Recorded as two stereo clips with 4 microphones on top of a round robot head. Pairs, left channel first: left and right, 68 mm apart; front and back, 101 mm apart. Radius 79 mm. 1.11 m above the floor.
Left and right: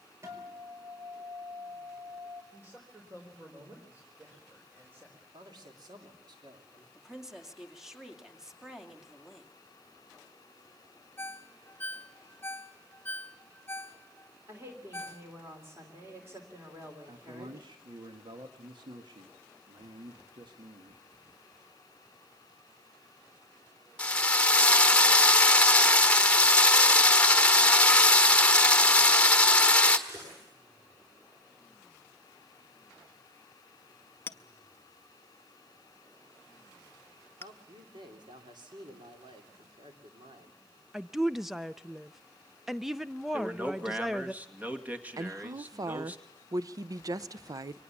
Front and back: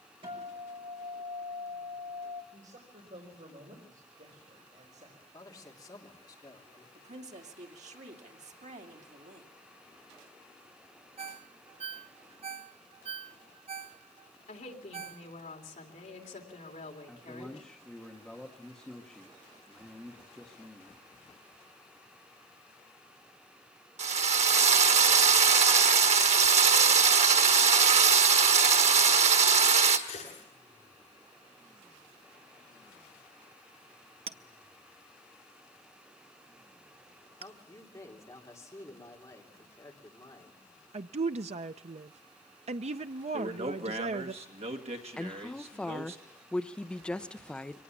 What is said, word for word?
Father said someone must go. The princess gave a shriek and sprang into the lake. I hate being anywhere on Sunday except in a railway carriage. After lunch, we were enveloped in the snowshoe. And just me. Things thou hast seen in thy life compared with mine. I do desire to live, and even more do I desire that. No dictionaries. And how far no would he be justified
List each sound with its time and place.
0.2 s a guitar: 135° right, 6.5 m
2.5 s a man speaking: 150° right, 4.5 m
5.3 s a man speaking: 60° right, 3 m
7.0 s a woman speaking: 175° right, 2.5 m
11.2 s a ringtone: 150° left, 1.0 m
14.5 s a woman speaking: 25° right, 3 m
17.1 s a man speaking: 85° right, 1.5 m
24.0 s a drill: 165° left, 1.6 m
30.1 s a gunshot: 30° right, 9 m
34.3 s a clink: 150° left, 0.9 m
37.4 s a man speaking: 65° right, 3 m
40.9 s a woman speaking: 175° right, 0.5 m
43.3 s a man speaking: 155° right, 2 m
45.2 s a woman speaking: 80° right, 0.6 m